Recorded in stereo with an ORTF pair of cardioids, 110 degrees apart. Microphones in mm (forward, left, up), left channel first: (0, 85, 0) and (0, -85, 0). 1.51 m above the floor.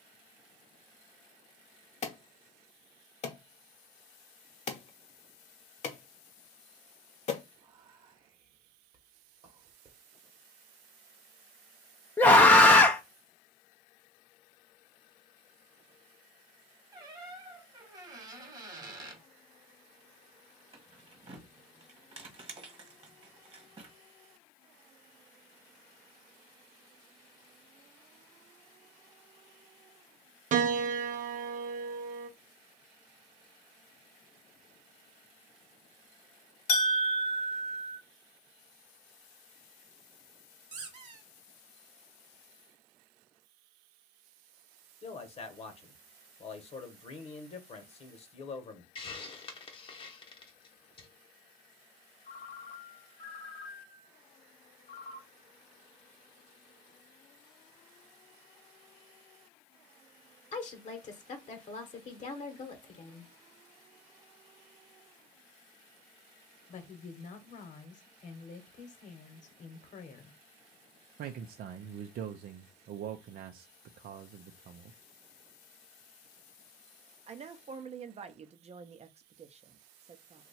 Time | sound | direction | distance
2.0 | an alarm | 45° left | 1.0 m
7.5 | whispering | 25° right | 1.1 m
12.2 | a scream | 10° left | 0.5 m
16.9 | a squeak | 25° right | 1.3 m
20.7 | keys jangling | 35° right | 1.4 m
30.5 | a piano | 50° right | 0.6 m
36.7 | a bell | 45° left | 1.3 m
40.7 | a squeak | 45° right | 1.3 m
45.0 | a man speaking | 40° left | 1.1 m
49.0 | a hiss | 30° left | 0.9 m
52.2 | a ringtone | 45° left | 1.3 m
60.5 | a woman speaking | 45° left | 1.1 m
66.7 | a woman speaking | 45° left | 1.1 m
71.2 | a man speaking | 60° right | 0.5 m
77.3 | a woman speaking | 40° right | 0.7 m